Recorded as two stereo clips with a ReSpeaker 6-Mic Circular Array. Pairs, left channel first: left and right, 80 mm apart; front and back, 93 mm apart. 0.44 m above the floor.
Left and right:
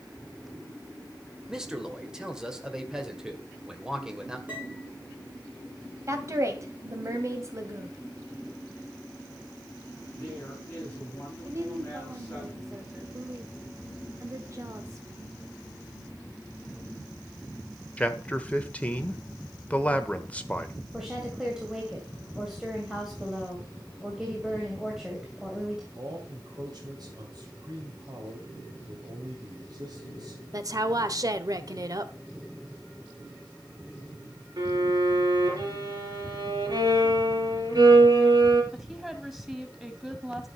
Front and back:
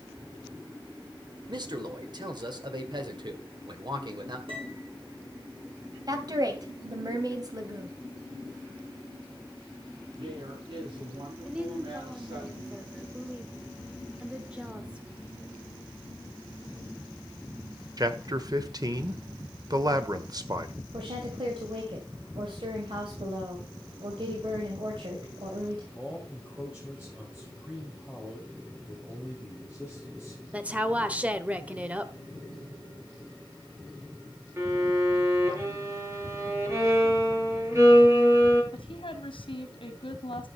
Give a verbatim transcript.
Mister Lloyd tells us of a peasant who, when walking without... Chapter eight, The Mermaid's Lagoon. There is a wonderful mountain and the jaws. Chapter fifteen, The Labyrinth Spider. For Chanticleer to wake it, or stirring house below, or giddy bird in orchard, or ood. All encroachments on supreme power with only the resistance. That's how I should reckon it up. But he had received a good lesson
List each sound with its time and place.
1.5 s a man speaking: 170° right, 1.9 m
4.5 s a piano: 165° right, 5.5 m
6.1 s a woman speaking: 140° right, 2.5 m
10.2 s a woman speaking: 155° left, 5 m
11.4 s a woman speaking: 110° right, 1.1 m
18.0 s a man speaking: 155° left, 1.3 m
20.9 s a woman speaking: 175° right, 2.5 m
25.9 s a man speaking: 105° right, 2.5 m
30.5 s a woman speaking: 110° right, 1.1 m
34.6 s a violin: 120° right, 4.5 m
38.7 s a woman speaking: 5° right, 2.5 m